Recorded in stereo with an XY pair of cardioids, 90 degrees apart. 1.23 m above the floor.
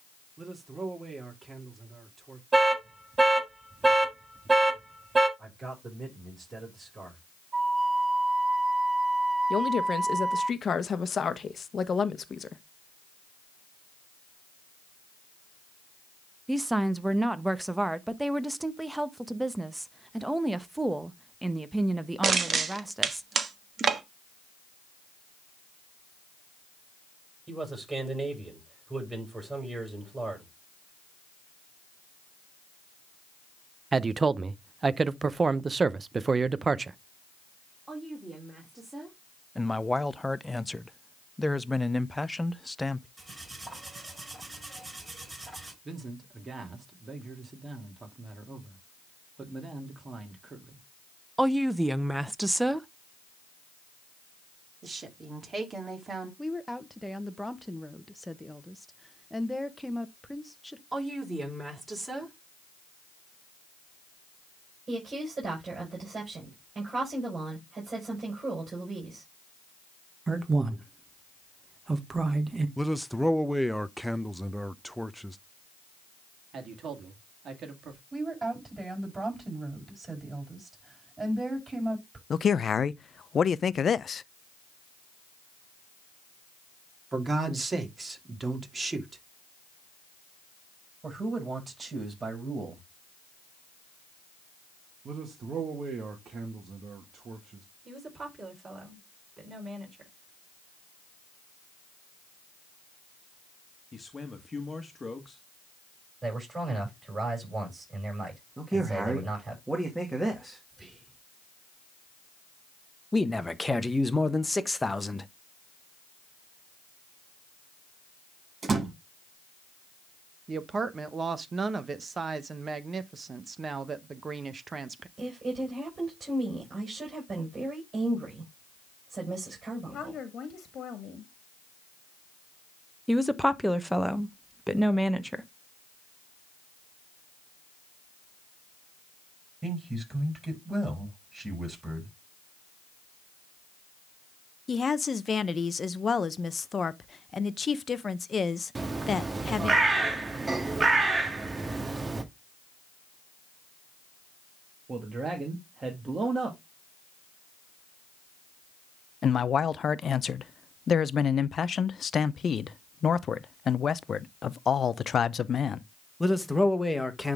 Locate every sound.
0.4 s a man speaking: 30° right, 3 m
2.5 s an alarm: 30° right, 1.5 m
5.4 s a man speaking: 35° right, 6 m
7.5 s a flute: 45° right, 3.5 m
9.5 s a woman speaking: 45° left, 1.2 m
16.5 s a woman speaking: 15° right, 1.0 m
22.2 s crushing: 50° right, 1.3 m
27.5 s a man speaking: 20° right, 6 m
33.9 s a man speaking: 35° right, 0.7 m
37.9 s a woman speaking: 20° right, 3 m
39.5 s a man speaking: 10° left, 0.6 m
43.2 s cutlery clinking: 25° right, 3.5 m
45.9 s a man speaking: 35° right, 3 m
51.4 s a woman speaking: 10° right, 0.7 m
54.8 s a woman speaking: 40° right, 3 m
56.4 s a woman speaking: 5° left, 1.2 m
60.9 s a woman speaking: 25° right, 5 m
64.9 s a woman speaking: 45° right, 5 m
70.3 s a man speaking: 35° right, 1.7 m
72.8 s a man speaking: straight ahead, 0.7 m
76.5 s a man speaking: 65° right, 2.0 m
78.1 s a woman speaking: 30° right, 7 m
82.3 s a man speaking: 50° left, 0.6 m
87.1 s a man speaking: 35° right, 3 m
91.0 s a man speaking: 40° right, 6.5 m
95.0 s a man speaking: 55° right, 1.6 m
97.8 s a woman speaking: 35° right, 4.5 m
103.9 s a man speaking: 25° left, 1.5 m
106.2 s a man speaking: 35° right, 7 m
108.6 s a man speaking: 20° right, 2 m
110.7 s whispering: 25° right, 5.5 m
113.1 s a man speaking: 15° left, 1.1 m
118.6 s a door slam: 45° right, 5.5 m
120.5 s a woman speaking: 40° right, 0.8 m
125.2 s a woman speaking: 45° right, 5 m
129.9 s a woman speaking: 65° left, 1.7 m
133.1 s a woman speaking: straight ahead, 1.0 m
139.6 s a man speaking: 15° right, 7 m
144.7 s a woman speaking: 35° left, 0.8 m
148.8 s a bird: 35° right, 1.6 m
154.9 s a man speaking: 40° right, 1.9 m
159.2 s a man speaking: 50° left, 0.6 m
166.2 s a man speaking: 10° left, 1.4 m